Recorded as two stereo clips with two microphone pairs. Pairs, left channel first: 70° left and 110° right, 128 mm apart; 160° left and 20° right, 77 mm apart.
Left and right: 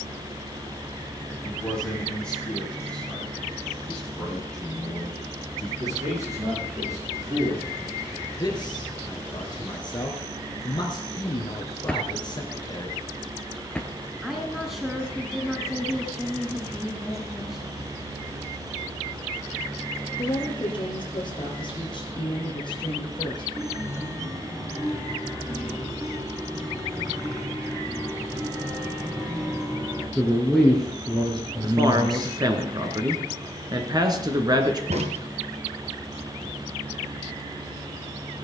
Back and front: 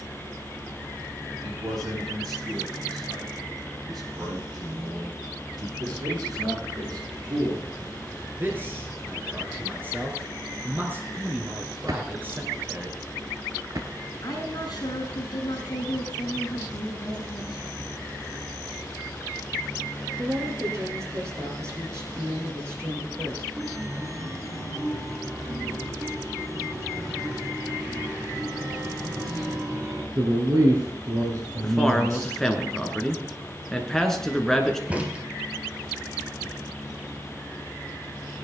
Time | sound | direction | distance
1.4 | a man speaking | 10° right | 5.5 m
5.8 | a man speaking | 50° right | 8.5 m
8.4 | a man speaking | 30° left | 2.5 m
11.9 | a drawer | 5° right | 1.1 m
14.2 | a woman speaking | 165° left | 4.5 m
20.2 | a woman speaking | 25° left | 3 m
23.6 | a chime | 55° right | 2 m
30.1 | a man speaking | 15° right | 2 m
31.6 | a man speaking | 125° right | 1.5 m
34.9 | a crack | 90° right | 1.3 m